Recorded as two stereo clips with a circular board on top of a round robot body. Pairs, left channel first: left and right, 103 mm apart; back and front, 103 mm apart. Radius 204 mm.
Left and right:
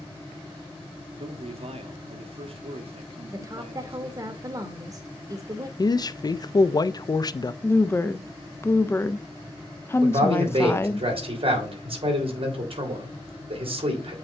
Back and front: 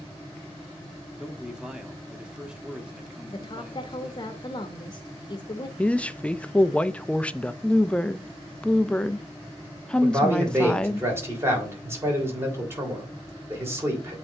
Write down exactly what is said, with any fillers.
The top that holds out the longest is the winner. His faithful white horse duck. Bluebird, Bluebird, come to my side. Dressed, he found, in spite of his mental turmoil, that his sleep had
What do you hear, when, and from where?
1.2 s a man speaking: 80° right, 1.5 m
3.3 s a woman speaking: 140° right, 1.0 m
5.8 s a man speaking: 110° left, 0.6 m
7.6 s a woman speaking: 110° left, 0.7 m
10.0 s a man speaking: 65° right, 3.5 m